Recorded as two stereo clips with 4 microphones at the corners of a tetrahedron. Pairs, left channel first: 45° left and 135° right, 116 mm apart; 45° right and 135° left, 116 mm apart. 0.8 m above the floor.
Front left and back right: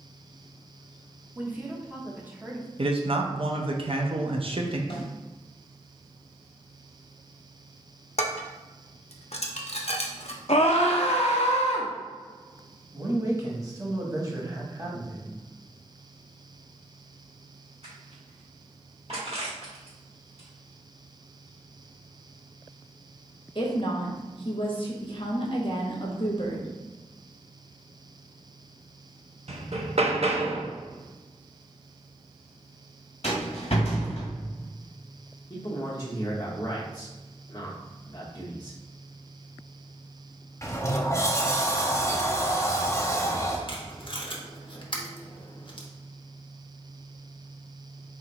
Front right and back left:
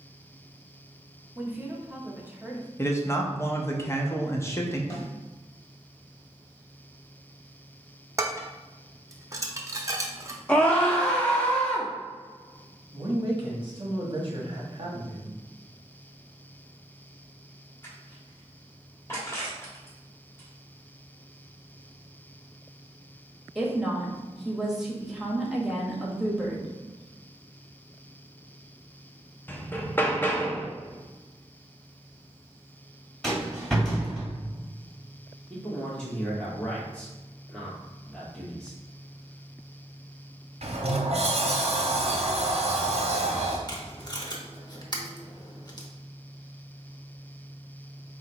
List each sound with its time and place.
1.4 s a woman speaking: 175° left, 0.8 m
2.8 s a man speaking: 105° right, 0.7 m
4.9 s a snare drum: 10° left, 1.3 m
8.2 s dishes clattering: 70° left, 0.6 m
10.5 s a scream: 30° left, 0.8 m
12.9 s a man speaking: 170° left, 1.2 m
17.8 s crushing: 115° right, 1.8 m
23.6 s a woman speaking: 50° left, 1.2 m
29.5 s hammering: 115° right, 0.7 m
33.2 s a rattle: 45° left, 1.5 m
35.5 s a man speaking: 30° left, 1.1 m
40.6 s a sliding door: 110° left, 0.7 m
43.7 s tape being pulled: 5° left, 0.7 m